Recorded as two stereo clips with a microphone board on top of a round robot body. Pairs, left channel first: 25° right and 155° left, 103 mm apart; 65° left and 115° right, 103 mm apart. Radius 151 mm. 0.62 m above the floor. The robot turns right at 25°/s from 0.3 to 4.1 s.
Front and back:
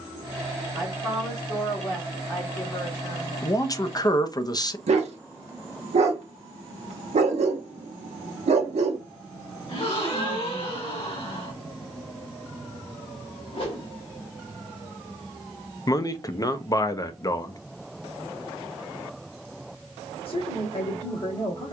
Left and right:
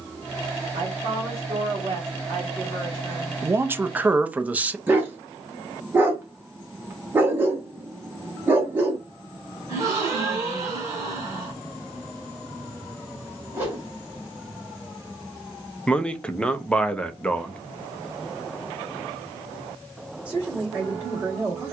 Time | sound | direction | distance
0.7 | a woman speaking | 125° right | 2.5 m
3.4 | a man speaking | 60° right | 0.7 m
4.9 | a dog barking | 175° left | 0.8 m
9.7 | a gasp | 55° right | 1.5 m
13.5 | a whoosh | 45° right | 2 m
15.9 | a man speaking | 5° right | 0.7 m
20.2 | a man speaking | 35° right | 2.5 m